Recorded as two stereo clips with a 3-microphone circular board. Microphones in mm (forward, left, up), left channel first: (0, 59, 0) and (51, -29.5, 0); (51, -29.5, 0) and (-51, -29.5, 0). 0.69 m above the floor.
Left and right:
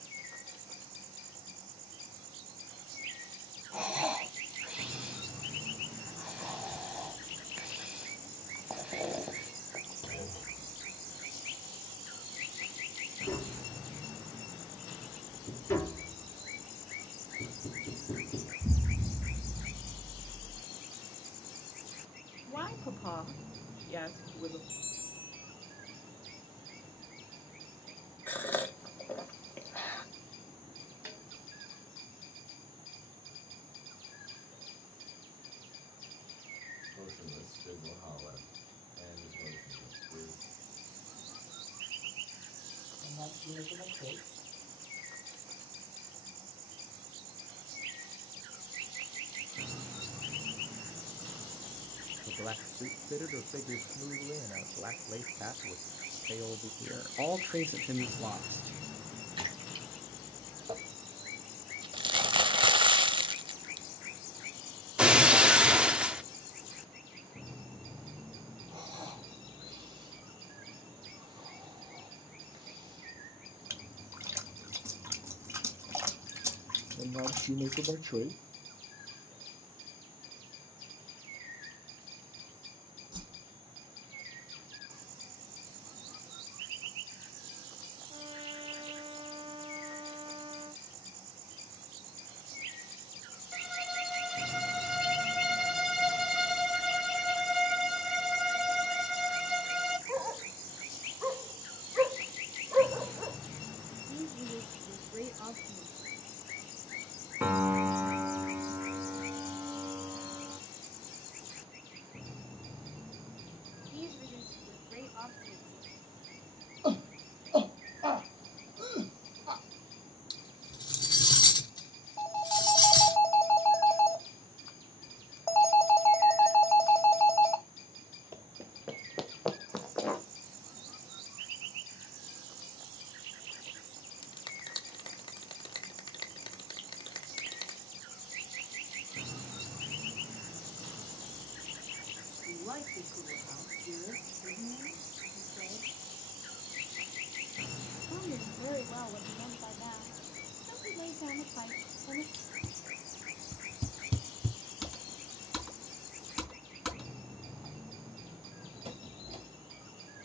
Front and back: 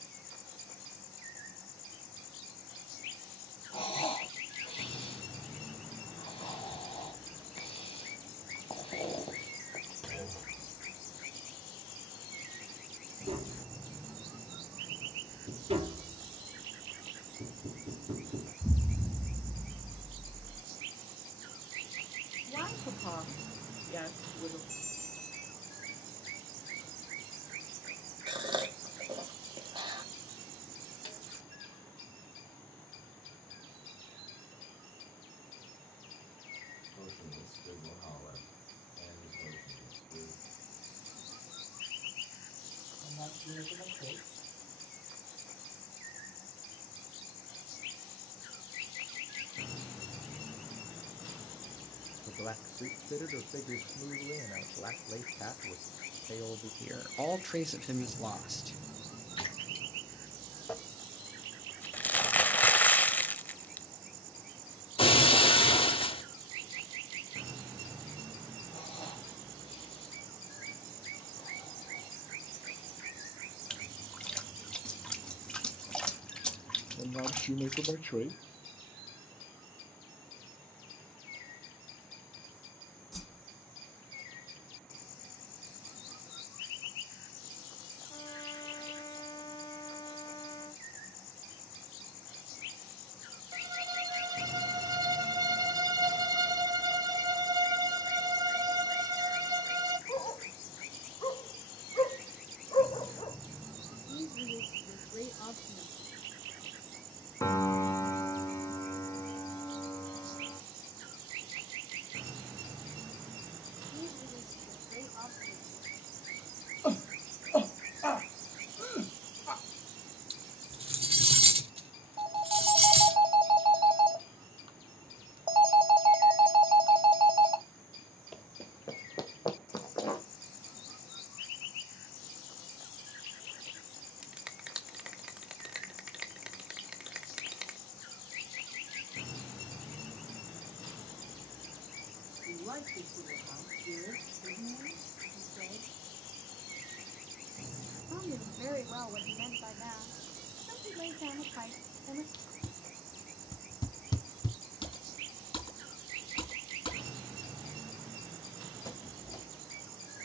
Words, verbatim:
Why, Papa? Yes, Willow. Motionless stood Norhala, and as motionless grew. And that's the end of the cake. The black suit fitted her figure smoothly, and a black lace hat with pale blue. Here, all trace of him is lost. And I'm shoemaker by trade. These resisted with great obstinacy. These resisted with great obstinacy. Oh, oh, ah, mm, ah. You like this little house, dearest, didn't you? He said. Tom knew very well what he meant by that, so he laid down the pipe and went.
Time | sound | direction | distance
3.7 | breathing | 20° left | 1.3 m
10.0 | a clunk | 85° left | 0.9 m
13.3 | tapping | straight behind | 3 m
18.6 | an explosion | 95° right | 0.7 m
22.5 | a woman speaking | 55° left | 1.4 m
24.7 | a bell | 85° left | 0.7 m
28.3 | a gasp | 175° right | 1.5 m
31.1 | a snare drum | 5° left | 3 m
36.9 | a man speaking | 5° right | 4.5 m
43.0 | a man speaking | 10° right | 4.5 m
52.3 | a man speaking | 20° right | 0.5 m
56.8 | a man speaking | 90° right | 0.7 m
59.4 | a splash | 25° right | 3.5 m
60.7 | crumpling | 70° right | 0.6 m
65.0 | breaking glass | 20° left | 0.8 m
68.7 | breathing | 15° right | 3.5 m
73.7 | a splash | 70° right | 1.1 m
76.9 | a man speaking | 60° right | 1.0 m
83.1 | a whoosh | 90° right | 1.0 m
88.1 | a trumpet | 45° right | 0.9 m
93.5 | a violin | 145° right | 0.5 m
100.1 | a dog barking | 10° left | 0.6 m
104.1 | a woman speaking | 15° right | 0.6 m
107.4 | a piano | 5° right | 1.2 m
113.9 | a woman speaking | 135° right | 1.4 m
116.8 | a shout | 70° right | 1.7 m
120.3 | cutlery clinking | 165° left | 1.0 m
122.2 | a phone ringing | straight behind | 0.9 m
128.3 | running footsteps | 85° right | 0.7 m
134.2 | a finger snap | 100° left | 1.3 m
136.8 | dripping | 20° right | 1.6 m
142.5 | a woman speaking | 125° right | 1.8 m
148.1 | a woman speaking | 125° left | 1.4 m
152.3 | tape being pulled | 45° right | 1.2 m
154.8 | typing on a keyboard | 30° left | 4 m
158.8 | a squeak | 50° right | 2.5 m